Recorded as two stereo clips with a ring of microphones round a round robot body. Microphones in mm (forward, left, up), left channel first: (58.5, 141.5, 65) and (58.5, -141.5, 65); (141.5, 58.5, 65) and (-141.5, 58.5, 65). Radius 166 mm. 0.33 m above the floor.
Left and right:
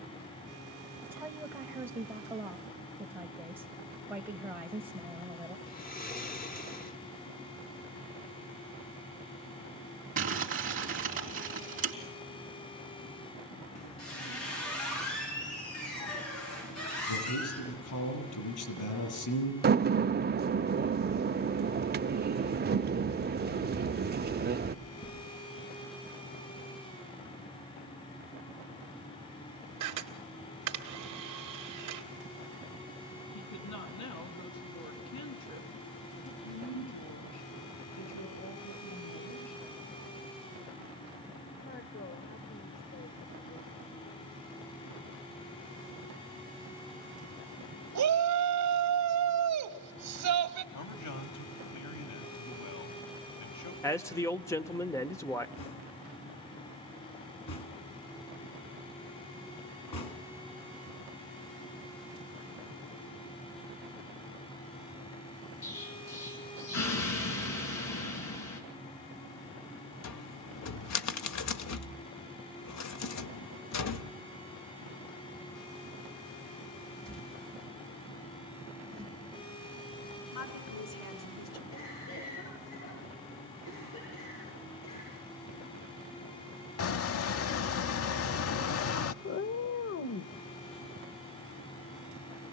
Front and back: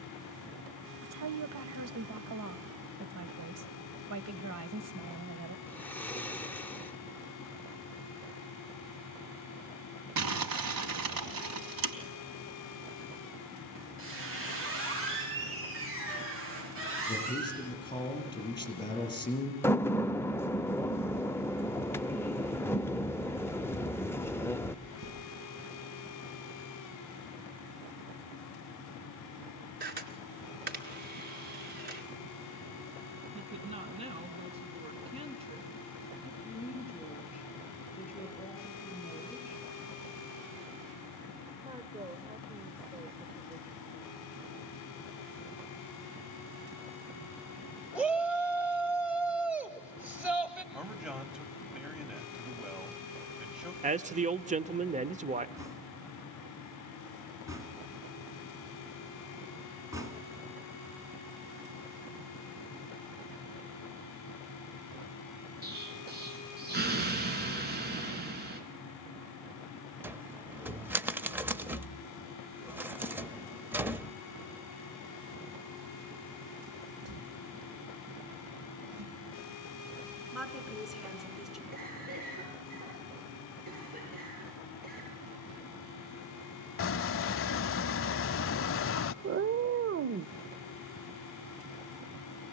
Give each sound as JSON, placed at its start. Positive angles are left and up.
{"t": 1.0, "sound": "a woman speaking", "azimuth_deg": -170, "distance_m": 2.0}
{"t": 5.7, "sound": "snoring", "azimuth_deg": 80, "distance_m": 1.4}
{"t": 10.2, "sound": "crumpling", "azimuth_deg": -155, "distance_m": 3.0}
{"t": 13.8, "sound": "a squeak", "azimuth_deg": 135, "distance_m": 9.5}
{"t": 17.1, "sound": "a man speaking", "azimuth_deg": 75, "distance_m": 8.5}
{"t": 19.6, "sound": "a door slam", "azimuth_deg": -75, "distance_m": 0.7}
{"t": 24.7, "sound": "chewing", "azimuth_deg": 140, "distance_m": 9.0}
{"t": 29.8, "sound": "a camera shutter", "azimuth_deg": -120, "distance_m": 2.0}
{"t": 33.3, "sound": "a woman speaking", "azimuth_deg": 110, "distance_m": 4.0}
{"t": 36.4, "sound": "a woman speaking", "azimuth_deg": 70, "distance_m": 9.0}
{"t": 41.6, "sound": "a woman speaking", "azimuth_deg": 115, "distance_m": 1.5}
{"t": 48.0, "sound": "a shout", "azimuth_deg": -95, "distance_m": 1.9}
{"t": 50.7, "sound": "a man speaking", "azimuth_deg": 95, "distance_m": 2.5}
{"t": 53.8, "sound": "a man speaking", "azimuth_deg": 160, "distance_m": 1.0}
{"t": 55.6, "sound": "knocking", "azimuth_deg": 100, "distance_m": 3.0}
{"t": 65.6, "sound": "an explosion", "azimuth_deg": 125, "distance_m": 5.5}
{"t": 70.0, "sound": "a cupboard door", "azimuth_deg": 100, "distance_m": 1.1}
{"t": 77.0, "sound": "a squeak", "azimuth_deg": 180, "distance_m": 5.5}
{"t": 80.3, "sound": "a woman speaking", "azimuth_deg": 90, "distance_m": 4.0}
{"t": 81.7, "sound": "a cough", "azimuth_deg": 120, "distance_m": 8.5}
{"t": 86.8, "sound": "a squeak", "azimuth_deg": 45, "distance_m": 0.6}
{"t": 89.2, "sound": "a cat meowing", "azimuth_deg": 135, "distance_m": 0.5}